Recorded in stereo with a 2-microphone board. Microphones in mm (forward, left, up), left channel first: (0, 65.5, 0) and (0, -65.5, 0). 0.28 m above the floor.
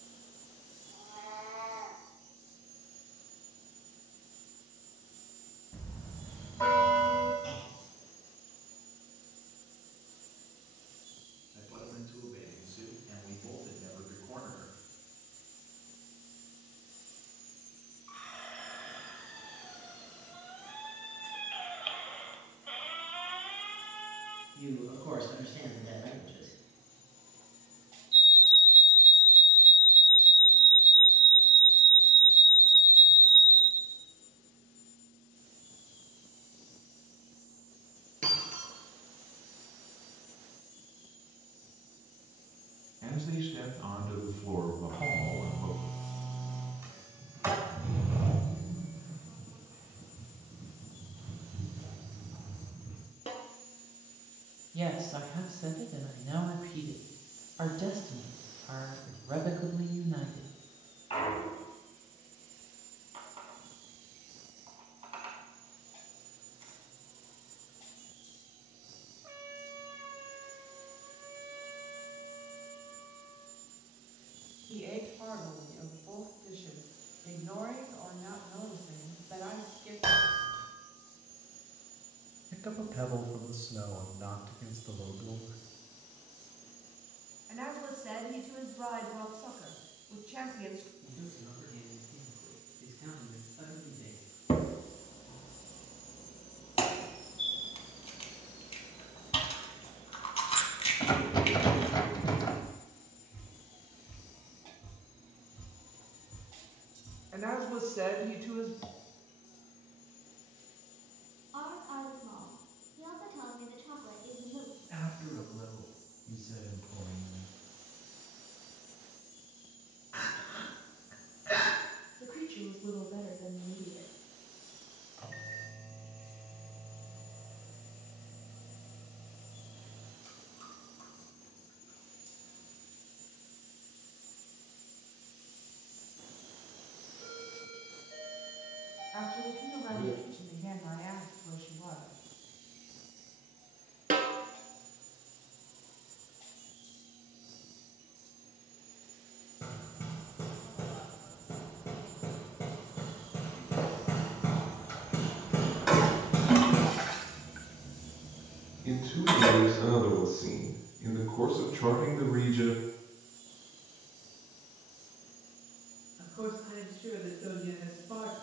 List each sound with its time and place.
0.9 s a cat meowing: 75° right (ahead or behind), 2.5 m
5.7 s a bell: 25° left (ahead or behind), 2.0 m
7.4 s a clunk: 5° right (ahead or behind), 1.4 m
11.5 s a man speaking: 25° right (ahead or behind), 2.5 m
18.1 s a squeak: 10° left (ahead or behind), 0.5 m
24.6 s a man speaking: 35° right (ahead or behind), 3 m
28.1 s a fire alarm: 35° left (ahead or behind), 2 m
38.2 s breaking glass: 85° right, 1.5 m
43.0 s a man speaking: 35° right (ahead or behind), 1.6 m
44.9 s a microwave: 15° left (ahead or behind), 2.5 m
46.8 s a sliding door: 25° right (ahead or behind), 2.5 m
53.3 s a snare drum: 50° left (ahead or behind), 0.8 m
54.7 s a woman speaking: 35° right (ahead or behind), 1.1 m
61.1 s a clunk: 50° left (ahead or behind), 0.9 m
63.1 s a running tap: 50° right (ahead or behind), 1.6 m
69.2 s a trumpet: 25° right (ahead or behind), 0.8 m
74.7 s a woman speaking: 10° right (ahead or behind), 1.8 m
80.0 s a chime: 55° right (ahead or behind), 3 m
82.5 s a man speaking: 20° right (ahead or behind), 1.0 m
87.5 s a woman speaking: 10° right (ahead or behind), 1.5 m
91.0 s a man speaking: 50° right (ahead or behind), 1.9 m
94.5 s a crack: 50° left (ahead or behind), 0.7 m
101.0 s a rattle: 30° left (ahead or behind), 0.7 m
102.6 s dripping: 5° left (ahead or behind), 2.5 m
107.3 s a woman speaking: 20° right (ahead or behind), 1.1 m
108.8 s tapping: 25° left (ahead or behind), 0.5 m
111.5 s a woman speaking: 45° right (ahead or behind), 2.0 m
114.9 s a man speaking: 5° left (ahead or behind), 1.9 m
120.1 s crying: 15° left (ahead or behind), 1.1 m
122.2 s a woman speaking: 45° left (ahead or behind), 3 m
125.2 s a microwave: centre (ahead or behind), 0.7 m
130.2 s chewing: 55° left (ahead or behind), 2.5 m
137.2 s a doorbell: 40° left (ahead or behind), 3.5 m
139.1 s a woman speaking: 35° left (ahead or behind), 1.5 m
144.1 s a snare drum: 85° right, 1.0 m
149.6 s hammering: 20° left (ahead or behind), 0.9 m
155.9 s a toilet flushing: centre (ahead or behind), 1.1 m
158.8 s a man speaking: 25° right (ahead or behind), 2.5 m
166.2 s a man speaking: 35° right (ahead or behind), 3.5 m